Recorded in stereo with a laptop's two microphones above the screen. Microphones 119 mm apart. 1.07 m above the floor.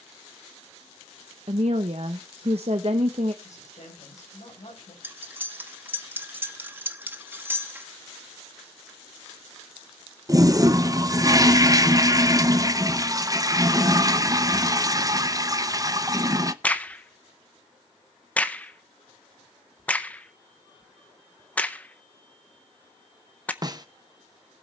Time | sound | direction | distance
1.5 | a woman speaking | 55° right (ahead or behind) | 0.7 m
3.4 | a woman speaking | 75° left (ahead or behind) | 7.5 m
5.0 | cutlery clinking | 15° right (ahead or behind) | 0.8 m
10.3 | a toilet flushing | 30° right (ahead or behind) | 0.7 m
16.6 | a crack | 15° left (ahead or behind) | 0.6 m
23.6 | a snare drum | 35° right (ahead or behind) | 0.8 m